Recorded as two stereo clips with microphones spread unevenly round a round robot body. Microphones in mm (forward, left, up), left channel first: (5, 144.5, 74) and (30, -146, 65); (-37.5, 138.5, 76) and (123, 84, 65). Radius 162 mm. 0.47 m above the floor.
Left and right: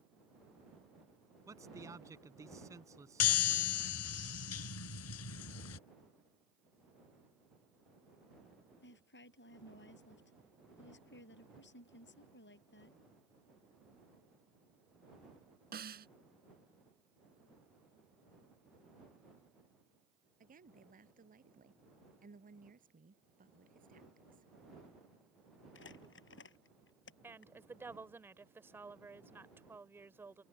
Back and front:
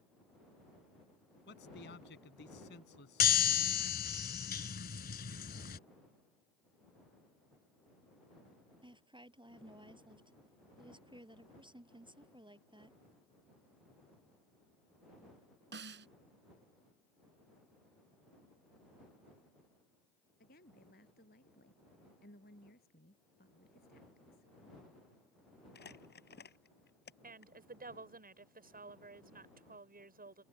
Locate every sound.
1.5 s a man speaking: 165° right
3.2 s a chime: 135° left
8.8 s a woman speaking: 40° left
15.7 s a snare drum: 25° right
20.4 s a woman speaking: 150° right
25.8 s crumpling: 145° left
27.2 s a woman speaking: 5° right